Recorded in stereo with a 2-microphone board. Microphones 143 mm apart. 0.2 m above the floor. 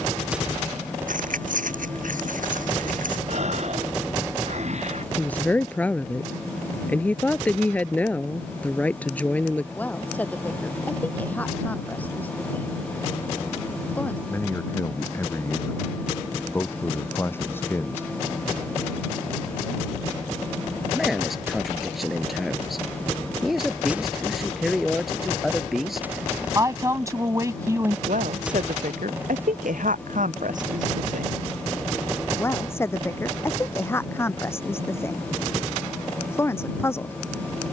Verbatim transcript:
He was very proud of it, and he thought that he had now the right to join in the... Well, said the vicar, I think a hot conquest is the thing. Fun. Many are killed every year, both for their clash of skins. Man is a contradiction in terms. He is a beast whose superiority to other beasts... I come to awake you and... Well, said the vicar, I think a hot compress is the thing. Well, said the vicar, I think a hot compress is the thing. Florence looked puzzled.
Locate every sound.
1.1 s keys jangling: 80° right
3.3 s a gasp: 55° right (ahead or behind)
5.2 s a woman speaking: 10° left (ahead or behind)
9.8 s a woman speaking: 10° left (ahead or behind)
14.3 s a man speaking: 15° left (ahead or behind)
20.9 s a man speaking: centre (ahead or behind)
26.6 s a woman speaking: 25° right (ahead or behind)
28.1 s a woman speaking: 75° right (ahead or behind)
32.4 s a woman speaking: 20° left (ahead or behind)